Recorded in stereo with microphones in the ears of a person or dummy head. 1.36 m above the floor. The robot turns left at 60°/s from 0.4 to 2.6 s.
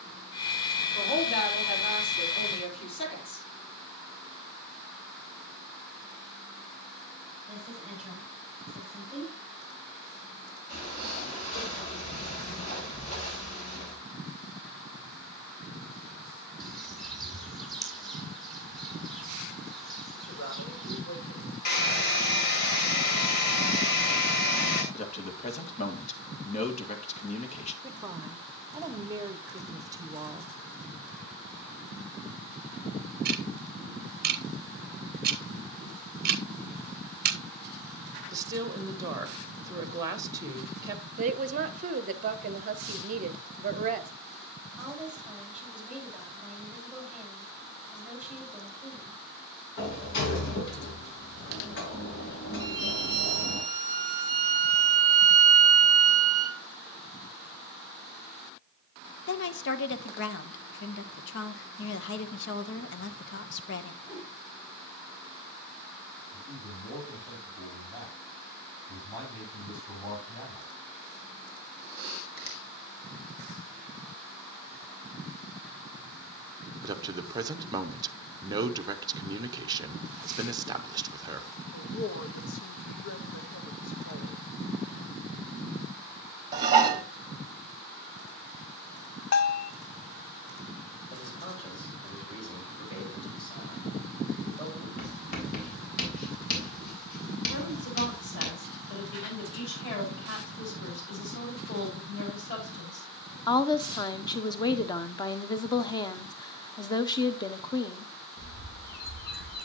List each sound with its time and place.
0.9 s a woman speaking: 130° left, 4.5 m; by 3.4 s 35° left, 4.5 m
7.5 s a woman speaking: 5° right (ahead or behind), 6.5 m
10.7 s breathing: 35° left (ahead or behind), 8 m
16.6 s a bird: centre (ahead or behind), 3.5 m
20.1 s a man speaking: 85° left, 6.5 m
21.6 s a hair dryer: 55° left (ahead or behind), 2.0 m
24.9 s a man speaking: 40° left (ahead or behind), 1.9 m
27.8 s a woman speaking: 15° right (ahead or behind), 0.7 m
33.2 s ticking: 45° right (ahead or behind), 0.6 m
38.3 s a woman speaking: 20° right (ahead or behind), 1.3 m
41.2 s a woman speaking: 45° right (ahead or behind), 0.7 m
44.8 s a woman speaking: 5° right (ahead or behind), 3.5 m
49.8 s a sliding door: 60° left (ahead or behind), 3.5 m
52.6 s a violin: 25° right (ahead or behind), 1.5 m
59.3 s a woman speaking: 65° left (ahead or behind), 1.0 m
64.0 s a whoosh: 20° left (ahead or behind), 8.5 m
66.3 s a man speaking: 20° left (ahead or behind), 8.5 m
72.4 s a finger snap: 55° left (ahead or behind), 3.5 m
76.8 s a man speaking: 25° right (ahead or behind), 0.7 m
81.7 s a woman speaking: 85° left, 1.2 m
86.5 s dishes clattering: 25° right (ahead or behind), 1.5 m
89.3 s a bell: 55° left (ahead or behind), 0.5 m
91.1 s a man speaking: 30° left (ahead or behind), 6 m
95.0 s writing: 50° left (ahead or behind), 4 m
97.5 s a woman speaking: 65° left (ahead or behind), 5 m
103.5 s a woman speaking: 25° left (ahead or behind), 0.8 m
108.4 s a bird: 55° left (ahead or behind), 1.4 m